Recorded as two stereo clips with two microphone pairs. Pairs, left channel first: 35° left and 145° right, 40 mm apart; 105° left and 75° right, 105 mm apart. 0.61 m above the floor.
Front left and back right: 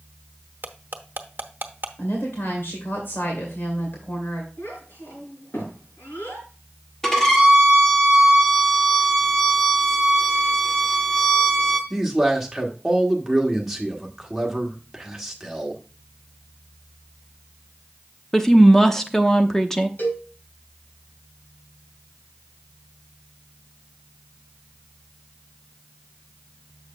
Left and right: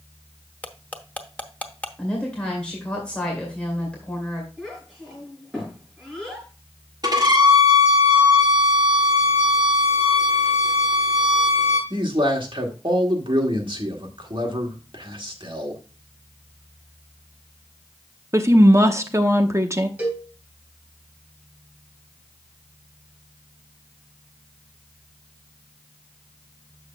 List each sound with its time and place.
0.6 s cutlery clinking: straight behind, 0.8 m
2.0 s a woman speaking: 25° left, 2 m
4.6 s a child speaking: 20° left, 5.5 m
7.0 s a violin: 40° right, 1.6 m
11.9 s a man speaking: 65° right, 1.7 m
18.3 s a woman speaking: 35° right, 0.8 m
20.0 s a cowbell: straight ahead, 3.5 m